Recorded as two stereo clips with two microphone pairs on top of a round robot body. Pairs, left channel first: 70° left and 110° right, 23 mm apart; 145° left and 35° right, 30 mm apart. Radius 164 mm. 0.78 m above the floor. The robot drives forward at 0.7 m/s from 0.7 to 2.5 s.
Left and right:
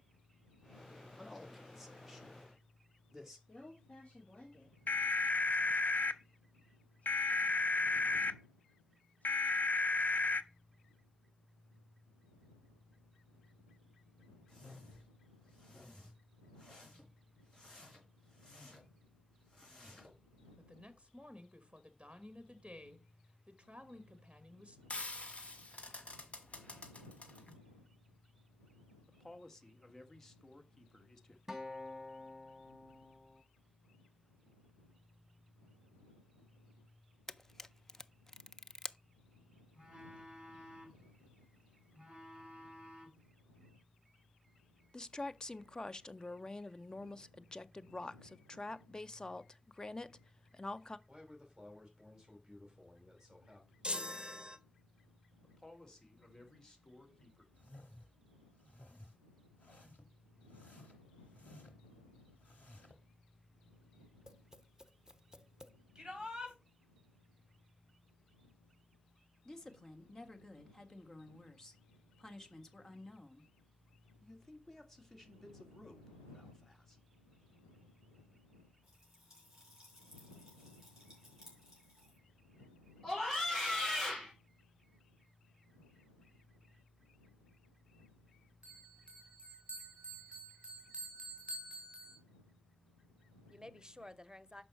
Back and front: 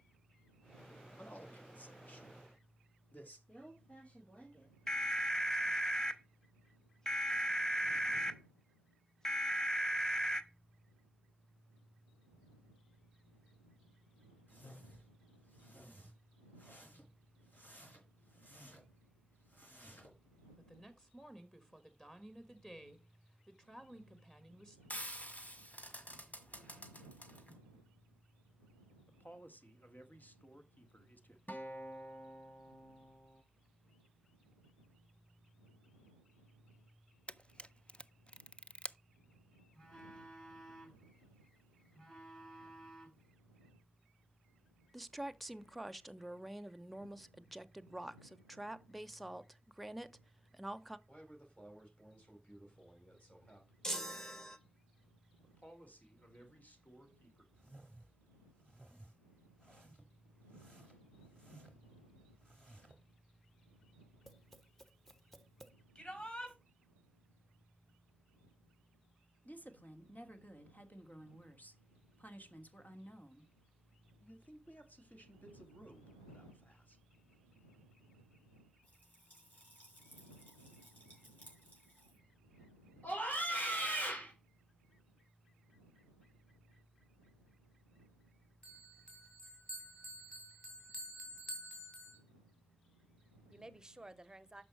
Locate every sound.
1.2 s a man speaking: 155° left, 2 m; by 3.4 s 165° left, 3 m
3.5 s a woman speaking: 100° left, 3 m
4.9 s an alarm: 70° left, 0.6 m
14.5 s a whoosh: 140° left, 4 m
20.6 s a woman speaking: 160° right, 1.3 m
24.9 s frying: 105° left, 1.8 m
29.1 s a man speaking: 140° left, 1.2 m
31.5 s a guitar: 170° left, 0.5 m
37.3 s a camera shutter: 125° left, 0.6 m
39.7 s a phone buzzing: 165° right, 3.5 m
44.9 s a woman speaking: 70° left, 0.7 m
51.1 s a man speaking: 175° left, 5 m
53.8 s a chime: 155° right, 1.1 m
55.4 s a man speaking: 130° left, 2.5 m
57.5 s a whoosh: 65° left, 0.7 m
64.3 s tapping: 160° right, 1.0 m
66.0 s a shout: 170° right, 4.5 m
69.5 s a woman speaking: 135° left, 1.6 m
74.2 s a man speaking: 145° left, 2.5 m
78.8 s a pop: 175° left, 5.5 m
83.0 s a scream: 140° left, 4 m
88.6 s a bell: 155° right, 2.5 m
93.5 s a woman speaking: 95° right, 0.8 m